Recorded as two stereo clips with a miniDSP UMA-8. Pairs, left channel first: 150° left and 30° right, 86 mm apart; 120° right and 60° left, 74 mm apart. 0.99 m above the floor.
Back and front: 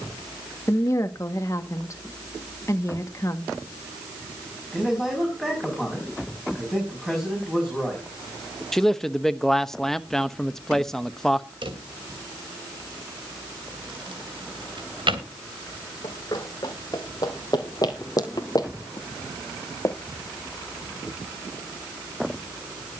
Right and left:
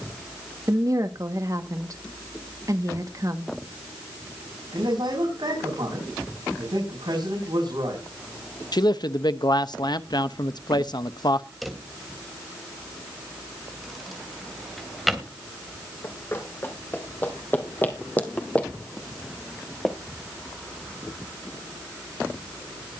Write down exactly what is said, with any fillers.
The miracle had happened, and he had come. And as I look back upon it, I think the president was right. She lifted the big glass lamp down from its place on the clock.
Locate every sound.
0.7 s a woman speaking: 100° left, 1.6 m
4.7 s a man speaking: 55° left, 6 m
8.7 s a man speaking: 125° right, 0.9 m
11.6 s a drawer: 30° right, 2.5 m
16.0 s running footsteps: 175° right, 3 m; by 20.0 s 150° left, 1.1 m